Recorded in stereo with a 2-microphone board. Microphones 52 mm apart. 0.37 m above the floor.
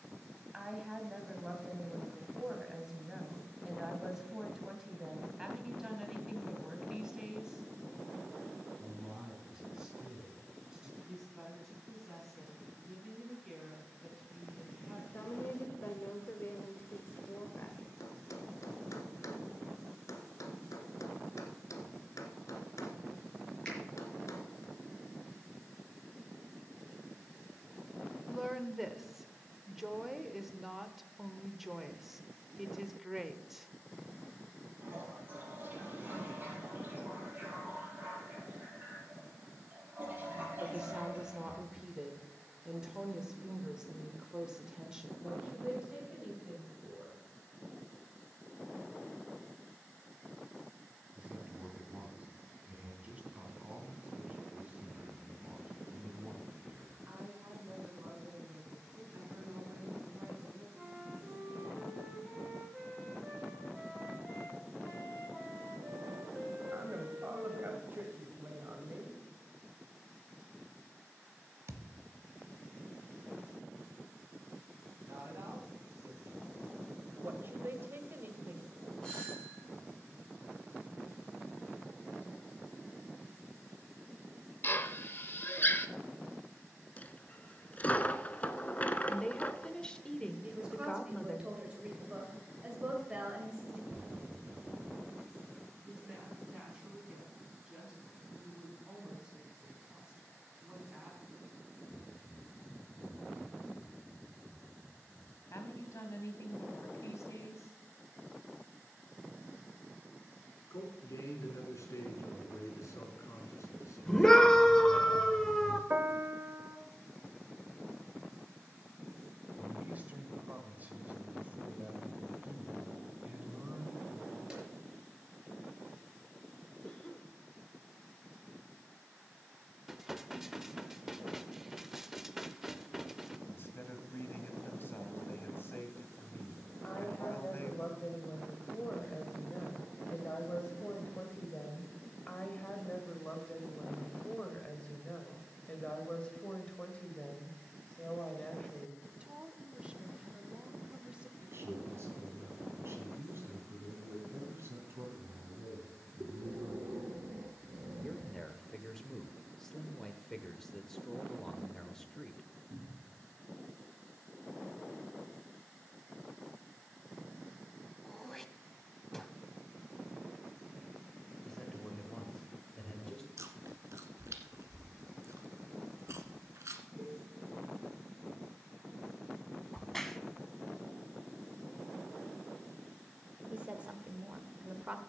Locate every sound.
0.5 s a woman speaking: 5° right (ahead or behind), 2.5 m
5.4 s a woman speaking: 10° right (ahead or behind), 2.5 m
8.8 s a man speaking: 10° right (ahead or behind), 4 m
11.0 s a woman speaking: 5° left (ahead or behind), 3 m
15.1 s a woman speaking: 45° left (ahead or behind), 1.2 m
18.0 s a thud: 80° left, 1.2 m
23.6 s a finger snap: 20° left (ahead or behind), 6 m
28.3 s a woman speaking: 5° right (ahead or behind), 0.9 m
34.8 s a toilet flushing: 40° right (ahead or behind), 6 m
40.6 s a woman speaking: 15° right (ahead or behind), 1.2 m
45.2 s a woman speaking: 20° right (ahead or behind), 6 m
51.1 s a man speaking: 25° right (ahead or behind), 3 m
57.1 s a woman speaking: 55° right (ahead or behind), 4 m
59.1 s a woman speaking: 55° right (ahead or behind), 3.5 m
60.8 s a flute: 15° right (ahead or behind), 4 m
66.7 s a man speaking: 40° right (ahead or behind), 1.5 m
71.7 s a thud: 60° right (ahead or behind), 1.0 m
75.0 s a man speaking: 55° right (ahead or behind), 2 m
77.2 s a woman speaking: 45° right (ahead or behind), 1.6 m
79.0 s a doorbell: 15° left (ahead or behind), 6.5 m
84.6 s a drill: 40° left (ahead or behind), 0.7 m
87.0 s a dropped coin: 25° left (ahead or behind), 0.6 m
89.1 s a woman speaking: 15° left (ahead or behind), 0.9 m
90.4 s a woman speaking: 20° right (ahead or behind), 2 m
93.9 s tapping: 35° right (ahead or behind), 4.5 m
95.8 s a woman speaking: 15° right (ahead or behind), 3.5 m
101.9 s breathing: 10° left (ahead or behind), 6.5 m
105.5 s a woman speaking: 65° left (ahead or behind), 2.5 m
110.7 s a man speaking: 70° left (ahead or behind), 3.5 m
114.1 s a scream: 10° left (ahead or behind), 1.1 m
115.9 s a piano: 35° right (ahead or behind), 0.9 m
119.6 s a man speaking: 35° right (ahead or behind), 1.9 m
124.5 s a clap: 10° right (ahead or behind), 6.5 m
126.8 s a cough: 20° left (ahead or behind), 0.9 m
129.9 s dishes clattering: 5° right (ahead or behind), 0.5 m
133.5 s a man speaking: 45° left (ahead or behind), 1.7 m
136.8 s a woman speaking: 35° left (ahead or behind), 1.4 m
142.3 s a woman speaking: 25° left (ahead or behind), 2.0 m
149.1 s a woman speaking: 20° right (ahead or behind), 0.8 m
151.4 s a man speaking: 55° right (ahead or behind), 3 m
156.2 s breathing: 45° right (ahead or behind), 0.8 m
158.0 s a man speaking: 10° left (ahead or behind), 0.8 m
162.7 s a cupboard door: 70° right (ahead or behind), 3 m
168.0 s throat clearing: 5° left (ahead or behind), 0.7 m
171.4 s a man speaking: 15° left (ahead or behind), 1.8 m
173.4 s chewing: 65° right (ahead or behind), 1.2 m
177.0 s a cowbell: 35° right (ahead or behind), 2.5 m
179.7 s a crack: 10° left (ahead or behind), 1.1 m
183.5 s a woman speaking: 25° right (ahead or behind), 0.9 m